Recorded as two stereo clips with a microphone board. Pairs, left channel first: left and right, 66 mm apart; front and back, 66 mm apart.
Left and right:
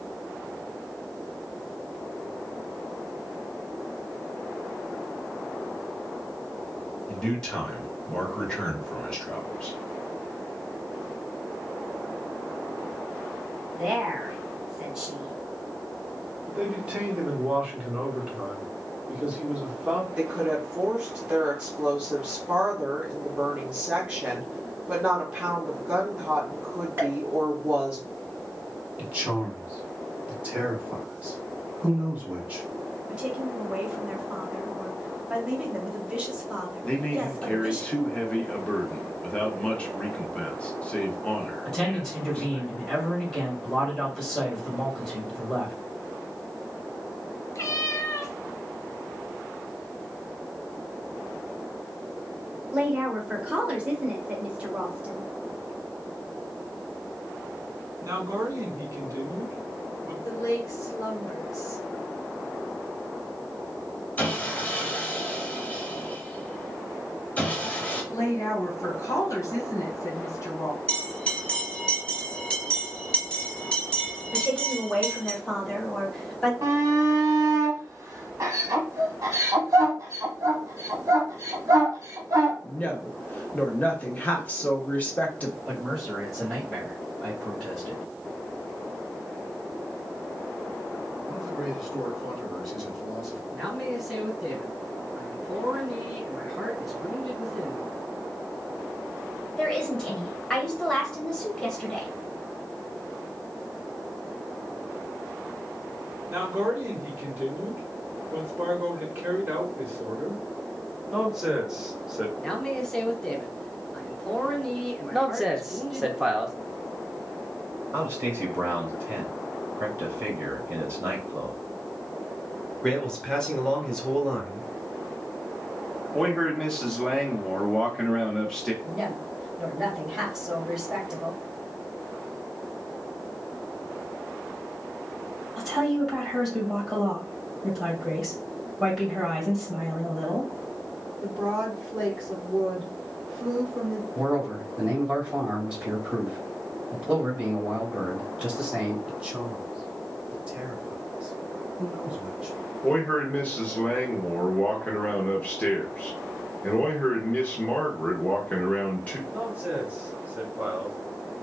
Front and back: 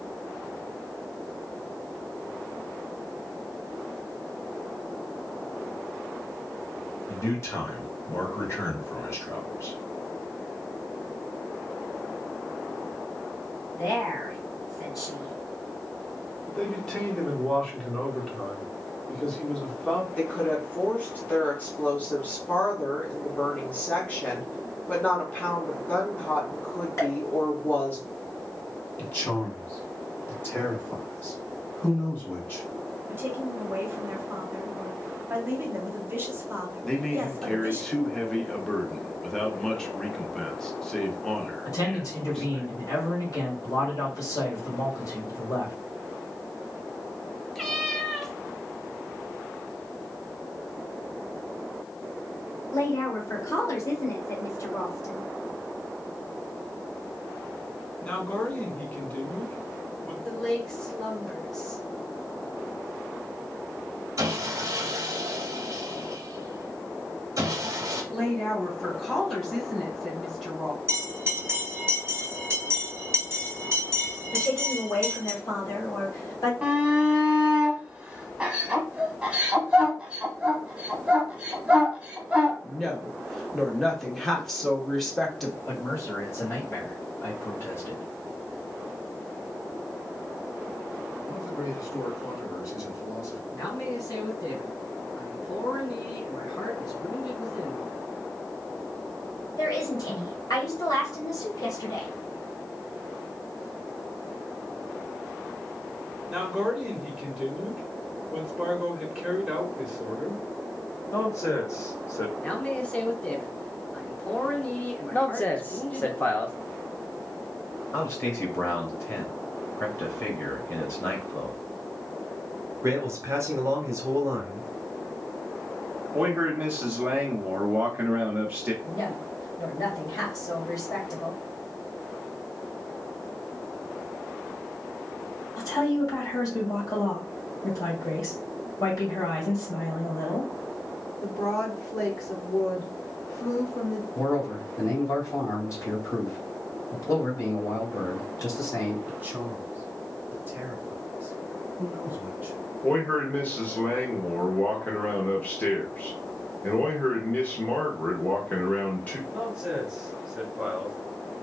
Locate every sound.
7.1 s a man speaking: 15° left, 1.5 m
13.8 s a woman speaking: 10° right, 2 m
16.5 s a man speaking: 55° right, 1.1 m
20.2 s a woman speaking: 35° right, 0.9 m
27.0 s a pop: 35° right, 1.6 m
29.0 s a man speaking: 35° right, 1.6 m
33.1 s a woman speaking: 155° right, 1.1 m
36.8 s a man speaking: 65° left, 0.7 m
41.6 s a man speaking: 5° left, 1.9 m
47.5 s a cat meowing: 85° left, 0.6 m
52.7 s a woman speaking: 25° right, 1.2 m
58.0 s a man speaking: 60° right, 1.8 m
60.2 s a woman speaking: 85° left, 1.5 m
64.2 s sawing: 155° left, 0.9 m
68.1 s a woman speaking: 85° left, 1.7 m
70.9 s a bell: 155° left, 1.3 m
74.3 s a woman speaking: 5° left, 2 m
76.6 s a shout: 100° right, 1.0 m
82.6 s a woman speaking: 85° left, 0.9 m
85.7 s a man speaking: 5° left, 1.5 m
91.2 s a man speaking: straight ahead, 1.9 m
93.5 s a man speaking: straight ahead, 2.5 m
99.6 s a woman speaking: 10° left, 1.7 m
106.3 s a man speaking: 90° right, 1.2 m
111.1 s a man speaking: 10° right, 1.3 m
112.4 s a man speaking: 35° left, 0.7 m
115.1 s a man speaking: 10° right, 0.7 m
117.9 s a man speaking: 40° right, 2.0 m
122.8 s a man speaking: 160° left, 1.1 m
126.1 s a man speaking: 155° left, 0.8 m
128.8 s a woman speaking: 10° right, 2 m
135.6 s a woman speaking: straight ahead, 2.5 m
141.2 s a woman speaking: straight ahead, 1.7 m
144.2 s a man speaking: 20° right, 2 m
149.1 s a man speaking: 150° right, 1.1 m
152.8 s a man speaking: 45° left, 0.8 m
159.3 s a man speaking: 115° right, 1.3 m